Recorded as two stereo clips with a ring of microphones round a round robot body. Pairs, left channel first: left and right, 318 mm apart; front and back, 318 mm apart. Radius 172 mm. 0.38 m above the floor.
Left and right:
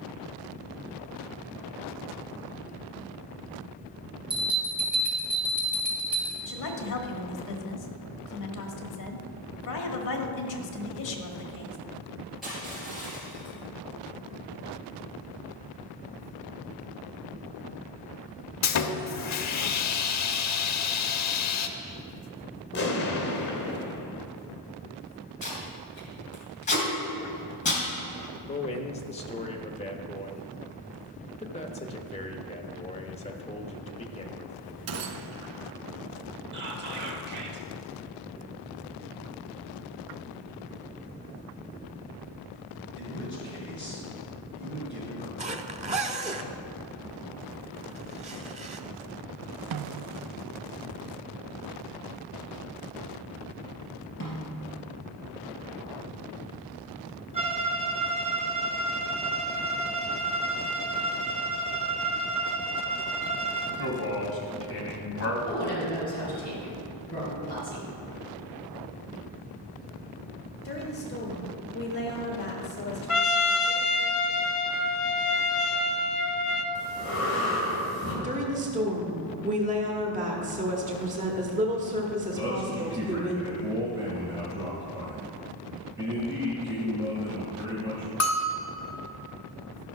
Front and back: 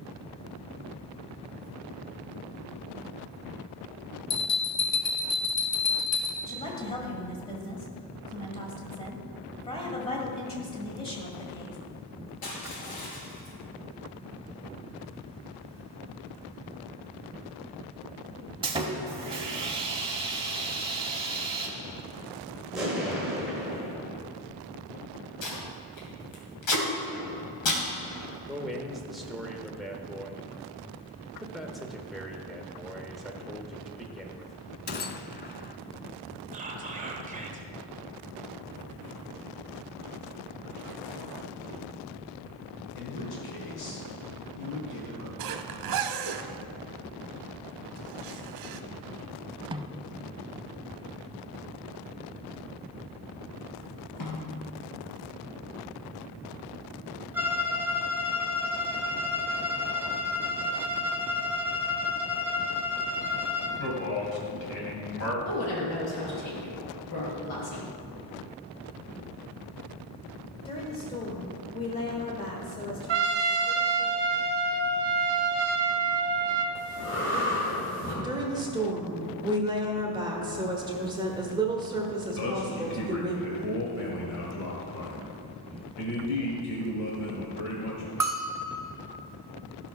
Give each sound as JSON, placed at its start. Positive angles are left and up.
{"t": 4.3, "sound": "a bell", "azimuth_deg": -5, "distance_m": 2.0}
{"t": 6.4, "sound": "a woman speaking", "azimuth_deg": 75, "distance_m": 1.5}
{"t": 12.4, "sound": "crushing", "azimuth_deg": 0, "distance_m": 4.0}
{"t": 18.6, "sound": "sawing", "azimuth_deg": 110, "distance_m": 0.8}
{"t": 22.7, "sound": "an explosion", "azimuth_deg": 95, "distance_m": 1.8}
{"t": 25.4, "sound": "tape being pulled", "azimuth_deg": 25, "distance_m": 3.0}
{"t": 28.5, "sound": "a man speaking", "azimuth_deg": 90, "distance_m": 0.8}
{"t": 34.9, "sound": "a gunshot", "azimuth_deg": -60, "distance_m": 0.7}
{"t": 36.5, "sound": "whispering", "azimuth_deg": -125, "distance_m": 1.7}
{"t": 42.9, "sound": "a man speaking", "azimuth_deg": 15, "distance_m": 4.0}
{"t": 45.4, "sound": "a zipper", "azimuth_deg": -160, "distance_m": 0.8}
{"t": 49.7, "sound": "a snare drum", "azimuth_deg": -105, "distance_m": 0.6}
{"t": 54.2, "sound": "a snare drum", "azimuth_deg": 30, "distance_m": 2.5}
{"t": 57.3, "sound": "a violin", "azimuth_deg": -110, "distance_m": 1.1}
{"t": 63.8, "sound": "a man speaking", "azimuth_deg": 45, "distance_m": 2.5}
{"t": 65.5, "sound": "a woman speaking", "azimuth_deg": 15, "distance_m": 4.0}
{"t": 70.7, "sound": "a woman speaking", "azimuth_deg": 65, "distance_m": 1.4}
{"t": 73.1, "sound": "a trumpet", "azimuth_deg": 125, "distance_m": 1.1}
{"t": 76.8, "sound": "breathing", "azimuth_deg": 50, "distance_m": 2.5}
{"t": 78.2, "sound": "a woman speaking", "azimuth_deg": -120, "distance_m": 1.3}
{"t": 82.3, "sound": "a man speaking", "azimuth_deg": -10, "distance_m": 1.6}
{"t": 88.2, "sound": "a bell", "azimuth_deg": 100, "distance_m": 1.4}